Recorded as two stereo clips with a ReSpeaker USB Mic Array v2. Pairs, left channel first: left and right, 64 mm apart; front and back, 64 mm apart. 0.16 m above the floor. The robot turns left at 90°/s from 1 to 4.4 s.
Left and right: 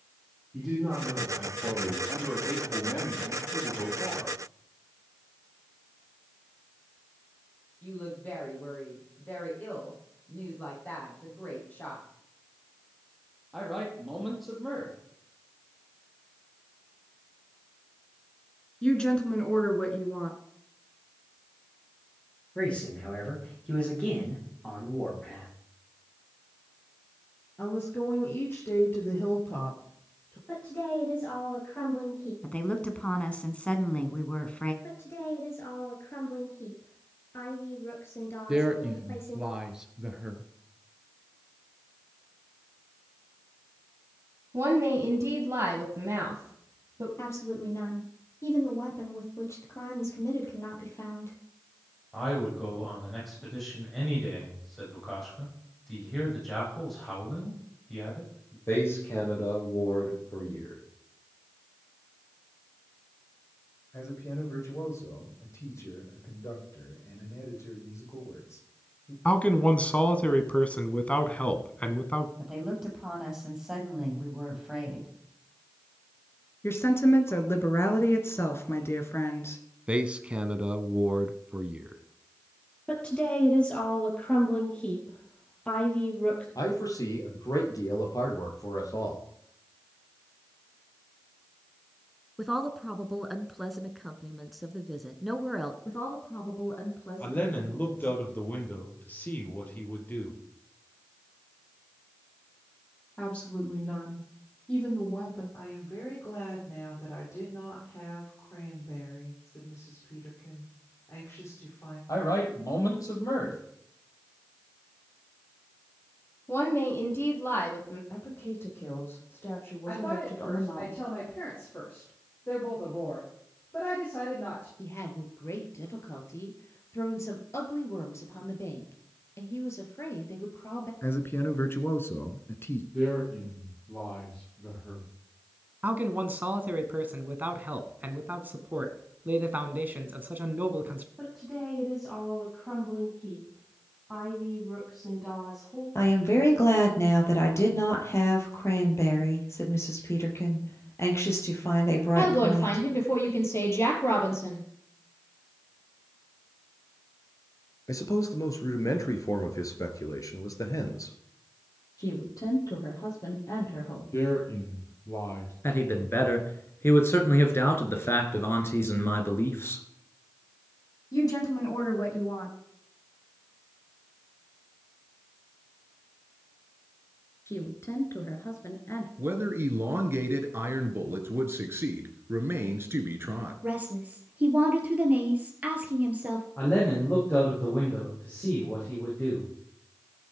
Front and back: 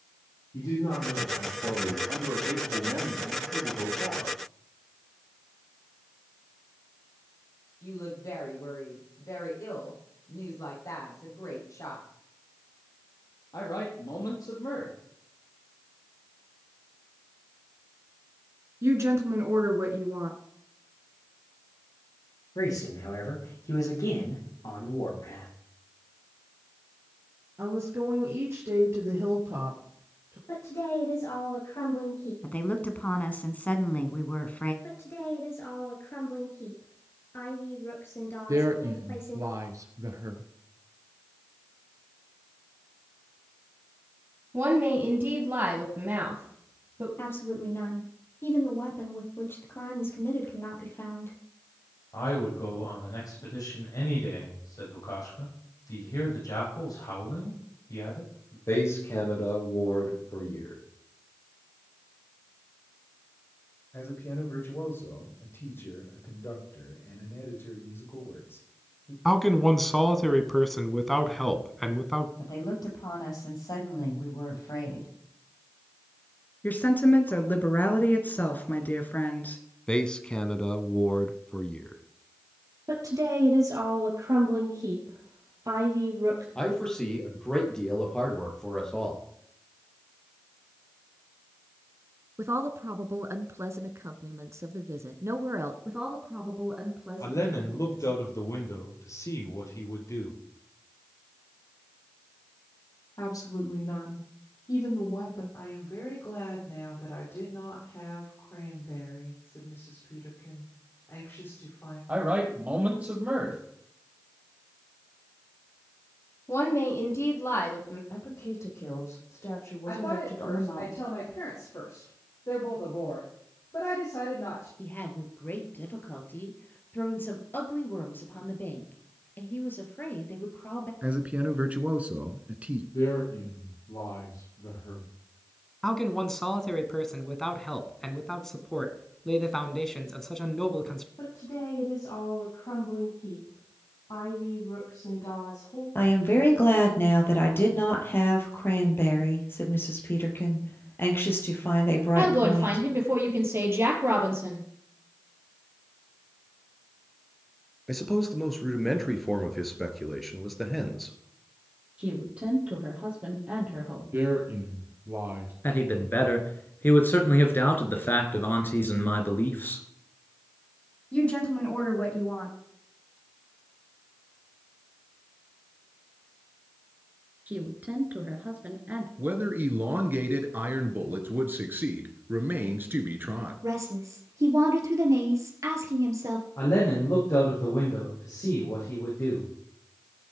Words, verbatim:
You do not know how far under eight commandments it will go far. You look very worried, very ill. News like that's a great shock. I write moments of mirth. You gentlemen order what you want. Very soon, however, he was again on the warpath. I was going each day to the hilltop. But today it is all a crumbling heap. But they looked upon us and suddenly we were afraid. But today it is all a crumbling heap. Ivy, rooks, and dogs. Therein lies the hurt. One may indeed lie with the mouth, but absolutely none. Even the weapon with which the crime was committed cannot be found. I would go on an expedition any day, said Lukashka. Do you hear the jackals howling? He added. Face Canada warred for years. As a piano virtuoso, a teacher, a conductor, and an editor of musical works. How can one solitary person without help and without... But they looked upon us and suddenly we were afraid. Your sentiments are liberality itself, my dear friend. Face Canada warred for years. But today it is all a crumbling heap. Ivy, rooks... I foresee a great deal of hard work for us all. With all the probable unpleasant accompaniments of the visit, nowhere else, with all the probable unpleasant... Olenin looked out of the window to see what he would do. Absolutely none. Even the weapon... I am very glad now that I did not have cranberry, said Missus Peterkin, anxious to find... I write moments of mirth. One may indeed lie with them. Epicata Kill's statue was erected on the mountain. I tell my parents first. They're both aboard. But I decided not. He had with great difficulty thrown some ugly worms upon the bank, and he was afraid they would crawl back. As a piano virtuoso, a teacher. Therein lies the hurt. How can one solitary person without help and without support lay the foundations of such a noble construction? But today it is all a crumbling heap. Ivy, rooks, and daws. I am very glad now that I did not have cranberry, said Missus Peterkin, anxious to find a bright I'll go and find him before you can say Jack Robinson. I suppose the most rudimentary form of his speculation was the hens. She would tend to her husband and her home. Therein lies. Had he been better, he would certainly have doubted the fact of Auntie's and my beliefs. You gentlemen order what you want. She would tend to her husband and... Whether elongated iron bullets would succeed remains to be tried. Restless, he wandered through the maze, asking himself... Olenin looked out of the window to see what he would do.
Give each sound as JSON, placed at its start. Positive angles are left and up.
{"t": 0.5, "sound": "a man speaking", "azimuth_deg": -5, "distance_m": 8.0}
{"t": 2.1, "sound": "a man speaking", "azimuth_deg": -145, "distance_m": 5.5}
{"t": 7.8, "sound": "a woman speaking", "azimuth_deg": 30, "distance_m": 8.0}
{"t": 13.5, "sound": "a man speaking", "azimuth_deg": 0, "distance_m": 4.5}
{"t": 18.8, "sound": "a woman speaking", "azimuth_deg": 160, "distance_m": 2.0}
{"t": 22.6, "sound": "a man speaking", "azimuth_deg": 20, "distance_m": 8.0}
{"t": 27.6, "sound": "a woman speaking", "azimuth_deg": 140, "distance_m": 3.5}
{"t": 30.5, "sound": "a woman speaking", "azimuth_deg": 20, "distance_m": 9.5}
{"t": 32.4, "sound": "a woman speaking", "azimuth_deg": 40, "distance_m": 1.6}
{"t": 34.8, "sound": "a woman speaking", "azimuth_deg": 45, "distance_m": 3.0}
{"t": 38.5, "sound": "a man speaking", "azimuth_deg": -165, "distance_m": 2.5}
{"t": 44.5, "sound": "a woman speaking", "azimuth_deg": -130, "distance_m": 4.0}
{"t": 47.2, "sound": "a woman speaking", "azimuth_deg": 50, "distance_m": 5.0}
{"t": 52.1, "sound": "a man speaking", "azimuth_deg": 5, "distance_m": 8.5}
{"t": 58.7, "sound": "a man speaking", "azimuth_deg": 40, "distance_m": 8.0}
{"t": 63.9, "sound": "a man speaking", "azimuth_deg": 50, "distance_m": 8.5}
{"t": 69.2, "sound": "a man speaking", "azimuth_deg": 85, "distance_m": 1.3}
{"t": 72.4, "sound": "a woman speaking", "azimuth_deg": -5, "distance_m": 6.0}
{"t": 76.6, "sound": "a woman speaking", "azimuth_deg": 55, "distance_m": 2.0}
{"t": 79.9, "sound": "a man speaking", "azimuth_deg": -50, "distance_m": 1.0}
{"t": 82.9, "sound": "a woman speaking", "azimuth_deg": 160, "distance_m": 4.0}
{"t": 86.5, "sound": "a man speaking", "azimuth_deg": 80, "distance_m": 3.5}
{"t": 92.4, "sound": "a woman speaking", "azimuth_deg": 180, "distance_m": 1.4}
{"t": 95.8, "sound": "a woman speaking", "azimuth_deg": 110, "distance_m": 2.0}
{"t": 97.2, "sound": "a man speaking", "azimuth_deg": 30, "distance_m": 4.0}
{"t": 103.2, "sound": "a woman speaking", "azimuth_deg": 20, "distance_m": 7.5}
{"t": 105.5, "sound": "a woman speaking", "azimuth_deg": 50, "distance_m": 8.5}
{"t": 112.1, "sound": "a man speaking", "azimuth_deg": 115, "distance_m": 5.5}
{"t": 116.5, "sound": "a woman speaking", "azimuth_deg": 45, "distance_m": 5.0}
{"t": 118.1, "sound": "a woman speaking", "azimuth_deg": 40, "distance_m": 6.5}
{"t": 119.9, "sound": "a woman speaking", "azimuth_deg": 30, "distance_m": 8.0}
{"t": 124.8, "sound": "a woman speaking", "azimuth_deg": 55, "distance_m": 3.5}
{"t": 131.0, "sound": "a man speaking", "azimuth_deg": 120, "distance_m": 1.5}
{"t": 132.9, "sound": "a man speaking", "azimuth_deg": 20, "distance_m": 8.0}
{"t": 135.8, "sound": "a man speaking", "azimuth_deg": -75, "distance_m": 1.5}
{"t": 141.2, "sound": "a woman speaking", "azimuth_deg": 0, "distance_m": 7.5}
{"t": 145.9, "sound": "a woman speaking", "azimuth_deg": 50, "distance_m": 3.5}
{"t": 152.2, "sound": "a woman speaking", "azimuth_deg": 135, "distance_m": 4.0}
{"t": 157.9, "sound": "a man speaking", "azimuth_deg": 90, "distance_m": 2.5}
{"t": 162.0, "sound": "a woman speaking", "azimuth_deg": 110, "distance_m": 4.5}
{"t": 164.1, "sound": "a man speaking", "azimuth_deg": 125, "distance_m": 4.0}
{"t": 165.6, "sound": "a man speaking", "azimuth_deg": 50, "distance_m": 2.5}
{"t": 171.1, "sound": "a woman speaking", "azimuth_deg": 70, "distance_m": 6.5}
{"t": 177.5, "sound": "a woman speaking", "azimuth_deg": 120, "distance_m": 2.5}
{"t": 179.2, "sound": "a man speaking", "azimuth_deg": -130, "distance_m": 2.0}
{"t": 183.6, "sound": "a woman speaking", "azimuth_deg": -150, "distance_m": 3.0}
{"t": 186.6, "sound": "a man speaking", "azimuth_deg": 25, "distance_m": 6.5}